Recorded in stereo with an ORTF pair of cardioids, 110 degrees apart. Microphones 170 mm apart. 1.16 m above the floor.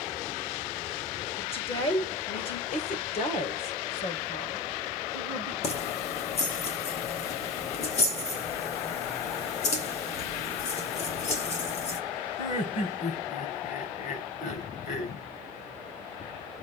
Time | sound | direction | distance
1.4 | a woman speaking | 35° left | 6 m
2.7 | a woman speaking | 40° left | 3.5 m
5.6 | keys jangling | 40° left | 2.5 m
12.4 | laughter | 45° left | 4.5 m